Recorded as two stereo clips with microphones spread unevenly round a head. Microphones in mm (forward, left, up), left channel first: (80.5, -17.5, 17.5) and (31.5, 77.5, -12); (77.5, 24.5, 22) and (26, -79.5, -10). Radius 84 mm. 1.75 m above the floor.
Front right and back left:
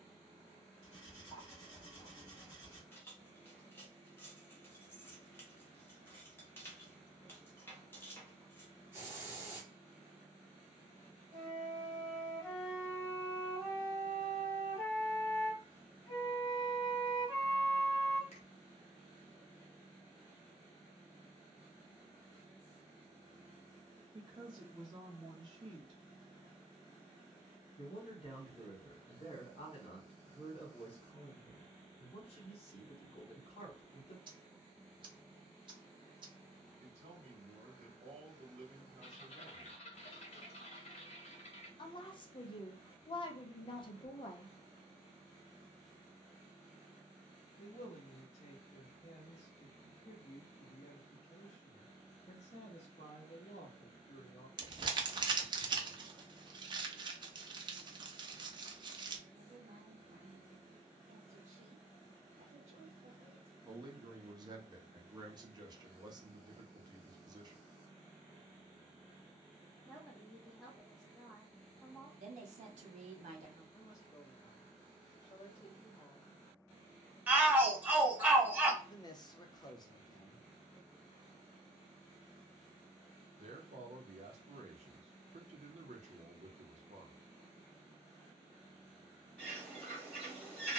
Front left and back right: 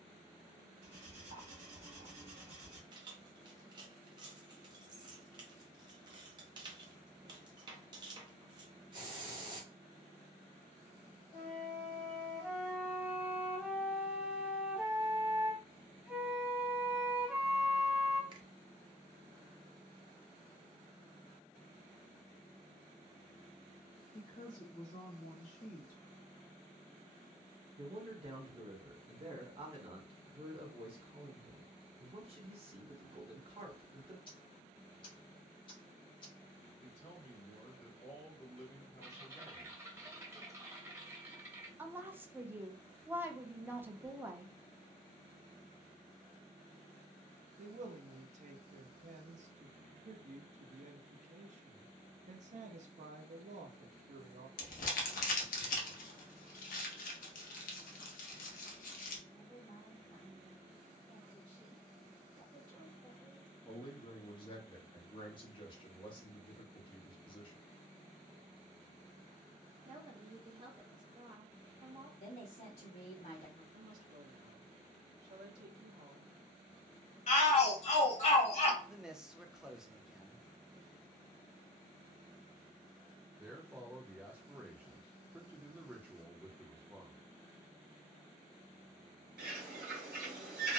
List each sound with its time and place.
0.8 s cutlery clinking: 105° right, 1.3 m
2.9 s keys jangling: 70° right, 0.7 m
8.9 s a hiss: 160° right, 0.7 m
11.3 s a flute: 5° right, 1.6 m
18.3 s a finger snap: 60° right, 0.8 m
24.1 s a woman speaking: 65° left, 1.0 m
27.8 s a man speaking: 75° right, 1.2 m
34.3 s ticking: 70° left, 0.8 m
36.8 s a man speaking: 95° left, 1.2 m
39.0 s typing on a keyboard: 50° right, 1.0 m
41.8 s a woman speaking: 35° right, 0.7 m
47.6 s a man speaking: 90° right, 0.7 m
54.6 s crumpling: 70° left, 0.7 m
59.3 s a woman speaking: 140° left, 0.6 m
63.6 s a man speaking: 60° left, 0.8 m
69.8 s a woman speaking: 110° right, 0.7 m
72.2 s a woman speaking: 120° left, 1.0 m
73.7 s a woman speaking: 130° right, 0.7 m
77.3 s a shout: 40° left, 1.2 m
78.9 s a man speaking: 25° right, 0.6 m
83.4 s a man speaking: 155° left, 0.5 m
89.4 s a bird: 145° right, 1.0 m